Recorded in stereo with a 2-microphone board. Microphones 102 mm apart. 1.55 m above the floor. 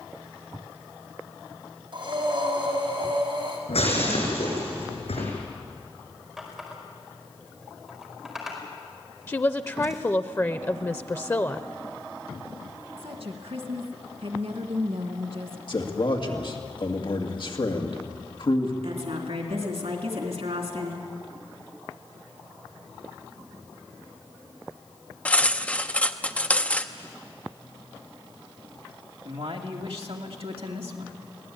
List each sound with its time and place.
1.9 s breathing: 60° right (ahead or behind), 4.5 m
3.7 s breaking glass: 80° left, 6.5 m
6.4 s a running tap: 5° right (ahead or behind), 5 m
9.3 s a woman speaking: 25° left (ahead or behind), 0.6 m
13.0 s a woman speaking: 70° right (ahead or behind), 1.9 m
15.7 s a man speaking: 55° left (ahead or behind), 2 m
18.8 s a woman speaking: 80° right, 3 m
25.2 s cutlery clinking: 15° left (ahead or behind), 0.6 m
29.2 s a man speaking: 65° right (ahead or behind), 2.5 m